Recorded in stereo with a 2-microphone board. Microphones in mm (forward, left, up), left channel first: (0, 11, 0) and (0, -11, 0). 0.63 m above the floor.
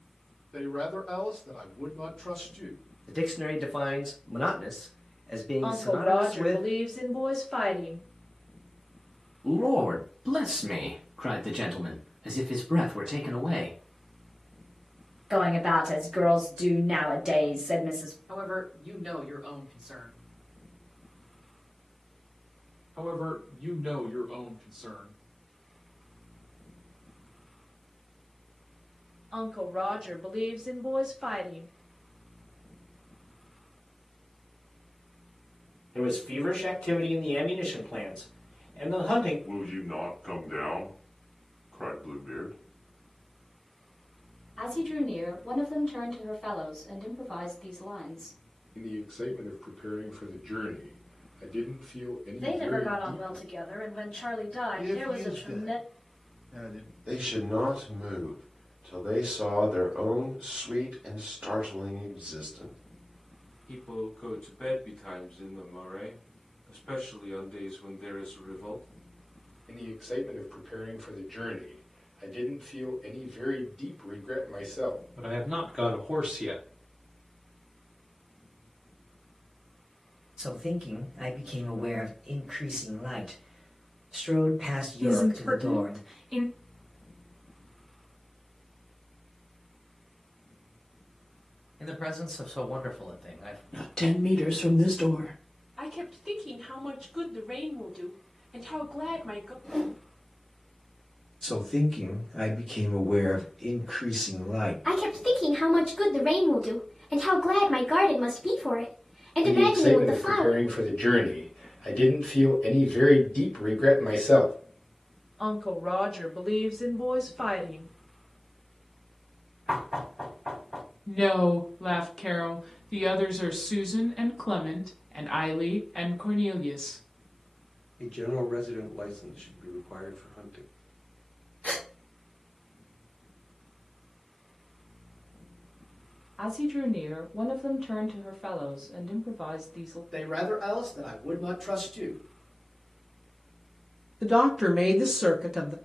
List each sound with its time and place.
0.5 s a man speaking: 35° left (ahead or behind), 1.2 m
3.1 s a man speaking: centre (ahead or behind), 0.8 m
5.6 s a woman speaking: 5° left (ahead or behind), 1.0 m
9.4 s a man speaking: 20° right (ahead or behind), 0.7 m
15.3 s a woman speaking: 25° right (ahead or behind), 0.8 m
18.3 s a man speaking: 25° right (ahead or behind), 1.2 m
23.0 s a man speaking: 15° right (ahead or behind), 1.5 m
29.3 s a woman speaking: 35° right (ahead or behind), 0.7 m
36.0 s a man speaking: 60° left (ahead or behind), 1.3 m
39.4 s a man speaking: 50° left (ahead or behind), 1.5 m
44.6 s a woman speaking: 15° left (ahead or behind), 1.5 m
48.8 s a man speaking: 10° left (ahead or behind), 1.7 m
52.4 s a woman speaking: 45° left (ahead or behind), 1.5 m
54.8 s a man speaking: 20° right (ahead or behind), 0.6 m
57.1 s a man speaking: 60° right (ahead or behind), 0.9 m
63.7 s a man speaking: 40° left (ahead or behind), 1.3 m
69.7 s a man speaking: 15° left (ahead or behind), 1.4 m
75.2 s a man speaking: 35° right (ahead or behind), 0.7 m
80.4 s a man speaking: 35° right (ahead or behind), 0.9 m
85.0 s a woman speaking: 15° right (ahead or behind), 0.5 m
91.8 s a man speaking: 30° left (ahead or behind), 0.6 m
93.7 s a woman speaking: 25° left (ahead or behind), 1.0 m
95.8 s a woman speaking: 15° right (ahead or behind), 1.4 m
99.6 s a whoosh: 10° left (ahead or behind), 1.5 m
101.4 s a man speaking: 20° left (ahead or behind), 1.1 m
104.8 s a woman speaking: 5° left (ahead or behind), 1.0 m
109.4 s a man speaking: 55° left (ahead or behind), 1.4 m
115.4 s a woman speaking: 5° right (ahead or behind), 0.5 m
119.7 s knocking: 10° left (ahead or behind), 1.4 m
121.1 s a woman speaking: 20° left (ahead or behind), 0.6 m
128.0 s a man speaking: 40° left (ahead or behind), 0.9 m
131.6 s a gasp: 80° left, 0.5 m
136.4 s a woman speaking: 10° right (ahead or behind), 0.5 m
140.1 s a man speaking: 5° left (ahead or behind), 1.3 m
144.2 s a woman speaking: 20° right (ahead or behind), 0.5 m